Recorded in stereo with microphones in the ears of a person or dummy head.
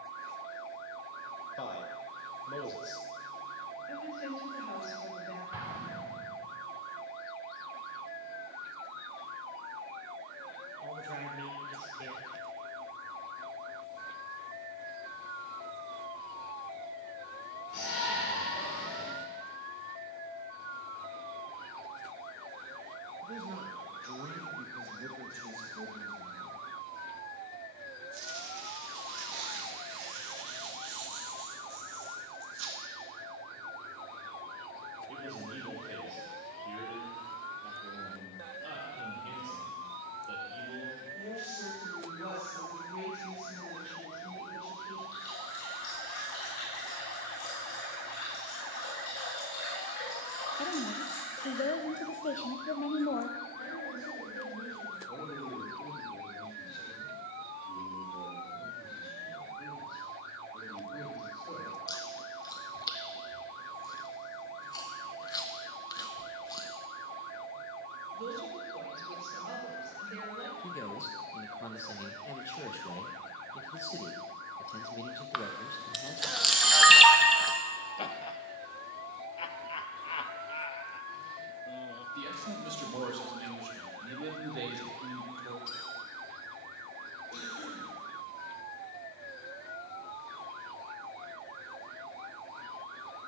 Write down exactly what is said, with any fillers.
five. Moses. Everything to the house for the bathroom. All the ground maintenance kit. It does not drink because liquor tastes good to me. It was an evil face, bearded, um, not unhandsome, but evil. There certainly was something way too smart to be educated. I don't know. We rode into the station for many more. Those are the coins with some others, and they are like... He goes, in a condescending and mature-ish way, into the city, attends meetings with directors, and has... uh, the excellent Mister Morris is an Englishman, and he lived in the days of Queen Victoria.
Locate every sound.
1.6 s a man speaking: 35° left (ahead or behind), 1.5 m
3.9 s a woman speaking: 55° left (ahead or behind), 3.5 m
5.5 s an explosion: 10° right (ahead or behind), 3 m
10.8 s a man speaking: 50° right (ahead or behind), 1.6 m
17.7 s a shout: 80° left, 4 m
23.2 s a man speaking: 45° right (ahead or behind), 1.6 m
28.1 s tearing paper: 75° right (ahead or behind), 2.0 m
35.1 s a man speaking: 40° right (ahead or behind), 4 m
41.1 s a woman speaking: 40° left (ahead or behind), 5 m
45.1 s a running tap: 60° left (ahead or behind), 5.5 m
50.6 s a woman speaking: 40° left (ahead or behind), 0.8 m
53.6 s a woman speaking: 85° left, 4 m
55.1 s a man speaking: 30° left (ahead or behind), 4 m
61.9 s chewing: 20° left (ahead or behind), 0.6 m
68.1 s a woman speaking: 65° right (ahead or behind), 3.5 m
70.6 s a man speaking: 20° left (ahead or behind), 1.3 m
75.3 s a camera shutter: centre (ahead or behind), 0.7 m
78.0 s laughter: 30° left (ahead or behind), 0.8 m
82.2 s a man speaking: 70° right (ahead or behind), 2.5 m
85.7 s cutlery clinking: 50° left (ahead or behind), 1.3 m
87.3 s a cough: 60° left (ahead or behind), 4.5 m